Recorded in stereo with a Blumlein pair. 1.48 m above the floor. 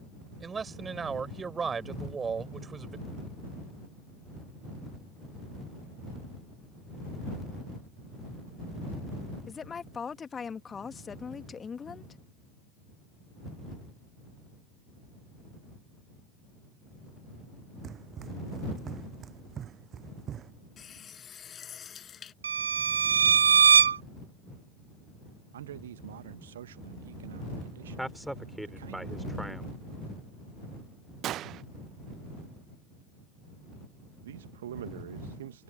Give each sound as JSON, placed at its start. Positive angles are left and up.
{"t": 0.4, "sound": "a man speaking", "azimuth_deg": -15}
{"t": 9.5, "sound": "a woman speaking", "azimuth_deg": 20}
{"t": 17.8, "sound": "running footsteps", "azimuth_deg": -25}
{"t": 20.8, "sound": "a running tap", "azimuth_deg": 25}
{"t": 22.4, "sound": "a violin", "azimuth_deg": -70}
{"t": 25.5, "sound": "a man speaking", "azimuth_deg": -60}
{"t": 28.0, "sound": "a man speaking", "azimuth_deg": -5}
{"t": 31.2, "sound": "a gunshot", "azimuth_deg": -35}
{"t": 34.2, "sound": "a man speaking", "azimuth_deg": -60}